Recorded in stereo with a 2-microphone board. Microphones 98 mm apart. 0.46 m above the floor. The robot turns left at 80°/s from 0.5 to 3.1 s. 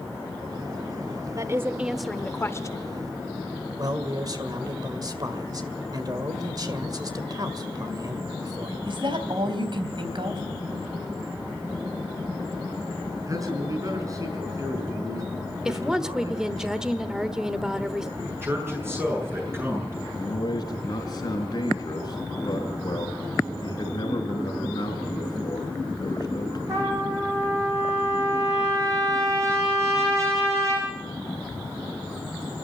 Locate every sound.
1.4 s a woman speaking: 130° right, 1.0 m; by 2.9 s 105° left, 1.0 m
3.8 s a man speaking: 45° right (ahead or behind), 2 m
8.9 s a woman speaking: 55° right (ahead or behind), 3 m
13.3 s a man speaking: 40° right (ahead or behind), 4.5 m
15.7 s a woman speaking: 5° right (ahead or behind), 1.1 m
18.2 s a man speaking: 25° right (ahead or behind), 8 m
20.1 s a man speaking: 45° left (ahead or behind), 4.5 m
26.7 s a trumpet: 30° right (ahead or behind), 6 m